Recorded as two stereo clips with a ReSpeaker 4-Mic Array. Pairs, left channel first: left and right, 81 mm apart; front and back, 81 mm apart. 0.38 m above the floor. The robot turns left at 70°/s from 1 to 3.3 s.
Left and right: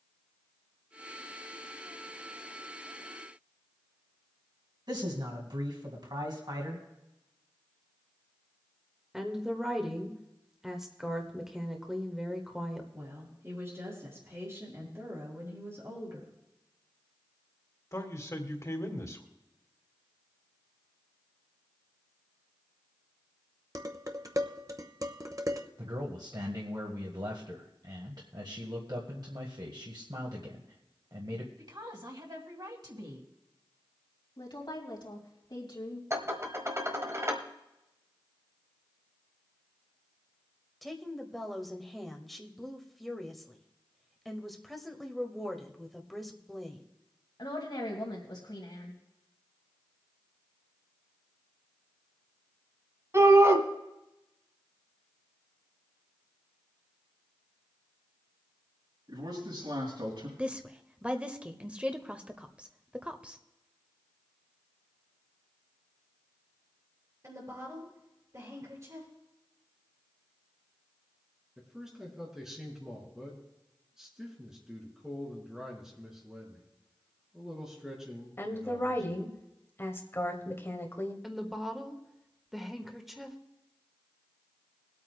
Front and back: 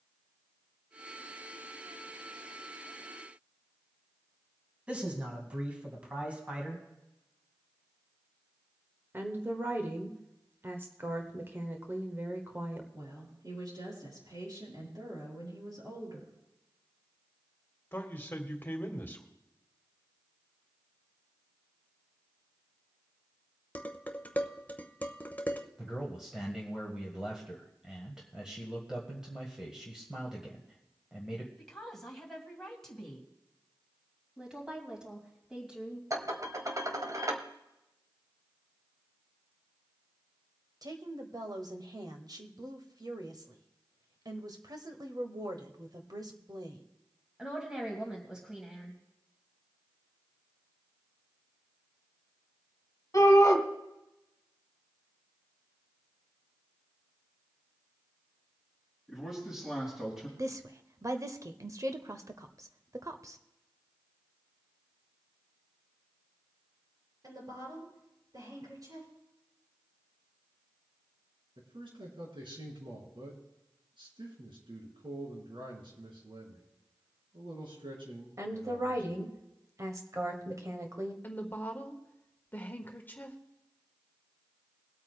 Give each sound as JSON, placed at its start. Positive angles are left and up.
{"t": 4.9, "sound": "a man speaking", "azimuth_deg": -105, "distance_m": 3.0}
{"t": 9.1, "sound": "a woman speaking", "azimuth_deg": -165, "distance_m": 1.3}
{"t": 12.9, "sound": "a woman speaking", "azimuth_deg": -145, "distance_m": 6.0}
{"t": 17.9, "sound": "a man speaking", "azimuth_deg": 55, "distance_m": 1.9}
{"t": 23.8, "sound": "dishes clattering", "azimuth_deg": -65, "distance_m": 0.9}
{"t": 25.8, "sound": "a man speaking", "azimuth_deg": -95, "distance_m": 1.7}
{"t": 31.6, "sound": "a woman speaking", "azimuth_deg": -85, "distance_m": 2.5}
{"t": 34.4, "sound": "a woman speaking", "azimuth_deg": 100, "distance_m": 3.0}
{"t": 36.1, "sound": "dishes clattering", "azimuth_deg": -140, "distance_m": 1.4}
{"t": 40.8, "sound": "a woman speaking", "azimuth_deg": 180, "distance_m": 1.6}
{"t": 47.4, "sound": "a woman speaking", "azimuth_deg": 100, "distance_m": 2.5}
{"t": 53.1, "sound": "a shout", "azimuth_deg": -45, "distance_m": 2.5}
{"t": 59.1, "sound": "a man speaking", "azimuth_deg": -95, "distance_m": 3.5}
{"t": 60.4, "sound": "a woman speaking", "azimuth_deg": -160, "distance_m": 1.1}
{"t": 67.2, "sound": "a woman speaking", "azimuth_deg": -140, "distance_m": 8.0}
{"t": 71.6, "sound": "a man speaking", "azimuth_deg": -175, "distance_m": 4.0}
{"t": 78.4, "sound": "a woman speaking", "azimuth_deg": 145, "distance_m": 1.8}
{"t": 81.2, "sound": "a woman speaking", "azimuth_deg": -5, "distance_m": 1.3}